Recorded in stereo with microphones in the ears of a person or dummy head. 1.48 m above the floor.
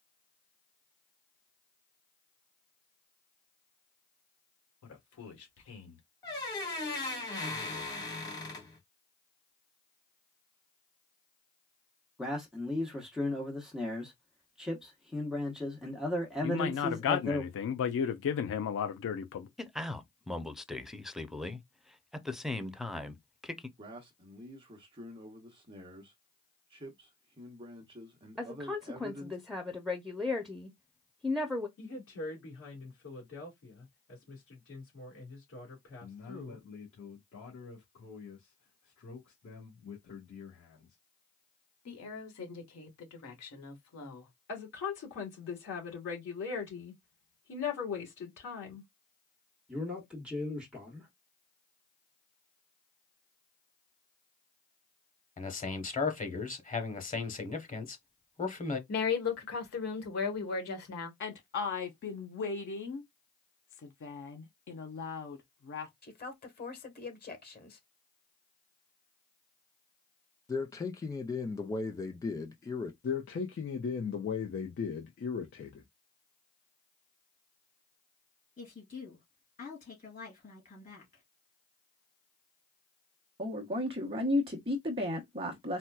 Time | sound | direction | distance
4.8 | a man speaking | 85° left | 1.4 m
6.2 | a squeak | 20° left (ahead or behind) | 0.7 m
12.2 | a man speaking | 5° right (ahead or behind) | 1.0 m
16.4 | a man speaking | 70° left (ahead or behind) | 0.6 m
19.6 | a man speaking | centre (ahead or behind) | 0.5 m
23.8 | a man speaking | 30° right (ahead or behind) | 0.8 m
28.4 | a woman speaking | centre (ahead or behind) | 0.5 m
31.8 | a woman speaking | 75° left (ahead or behind) | 1.8 m
36.0 | a man speaking | 70° left (ahead or behind) | 1.6 m
41.9 | a woman speaking | 85° left | 1.4 m
44.5 | a woman speaking | 65° left (ahead or behind) | 2.5 m
49.7 | a man speaking | 5° right (ahead or behind) | 1.1 m
55.4 | a man speaking | 30° left (ahead or behind) | 1.1 m
58.9 | a woman speaking | 55° left (ahead or behind) | 1.1 m
61.2 | a woman speaking | 60° left (ahead or behind) | 0.7 m
66.0 | a woman speaking | 40° left (ahead or behind) | 1.3 m
70.5 | a man speaking | 15° left (ahead or behind) | 0.5 m
73.0 | a man speaking | 50° left (ahead or behind) | 0.6 m
78.6 | a woman speaking | 40° left (ahead or behind) | 2.5 m
83.4 | a woman speaking | 30° right (ahead or behind) | 0.7 m